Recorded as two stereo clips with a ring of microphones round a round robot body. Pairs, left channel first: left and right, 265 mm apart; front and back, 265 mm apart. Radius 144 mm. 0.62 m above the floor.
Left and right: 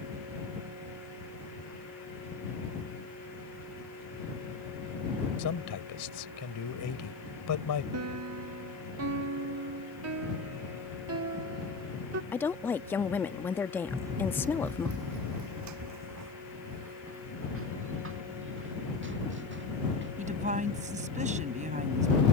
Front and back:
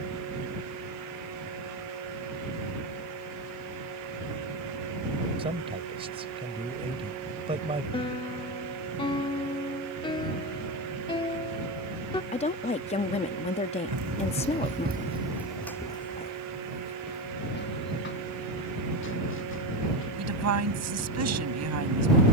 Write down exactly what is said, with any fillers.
Some typists can do eighty, but my... I don't like young women when they're damp and smell of mud. He defines suspicion behind this.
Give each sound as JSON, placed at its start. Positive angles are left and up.
{"t": 5.4, "sound": "a man speaking", "azimuth_deg": 110}
{"t": 7.9, "sound": "a piano", "azimuth_deg": -70}
{"t": 12.3, "sound": "a woman speaking", "azimuth_deg": 20}
{"t": 13.9, "sound": "running footsteps", "azimuth_deg": -175}
{"t": 20.2, "sound": "a woman speaking", "azimuth_deg": -155}